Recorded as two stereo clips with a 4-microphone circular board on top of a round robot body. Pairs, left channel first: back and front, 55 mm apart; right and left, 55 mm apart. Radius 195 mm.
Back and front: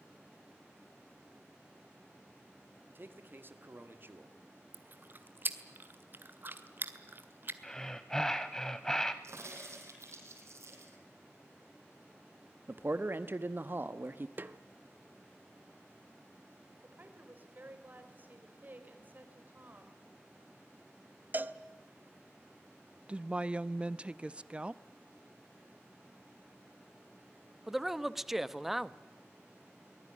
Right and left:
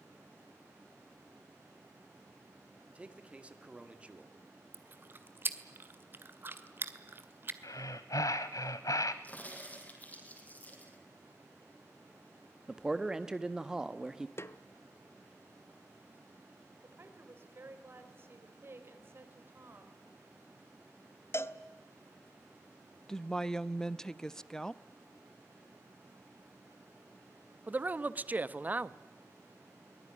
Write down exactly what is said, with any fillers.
Take the case of Corona Jewel. The porter entered in the hall where he... The piper was very glad to see the pig and said to Tom, "Did my young men take his scalp?" Well, the room looks cheerful now.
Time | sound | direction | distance
3.0 | a man speaking | 30° left | 2 m
4.7 | chewing | 45° left | 2.0 m
7.6 | breathing | 100° right | 0.6 m
9.2 | a crack | 30° right | 4.5 m
12.7 | a man speaking | 15° left | 1.0 m
14.4 | a snare drum | 50° right | 0.9 m
16.8 | a woman speaking | 50° left | 3.5 m
21.3 | a cowbell | 55° right | 1.0 m
23.1 | a woman speaking | 25° right | 0.7 m
27.7 | a man speaking | 80° left | 1.0 m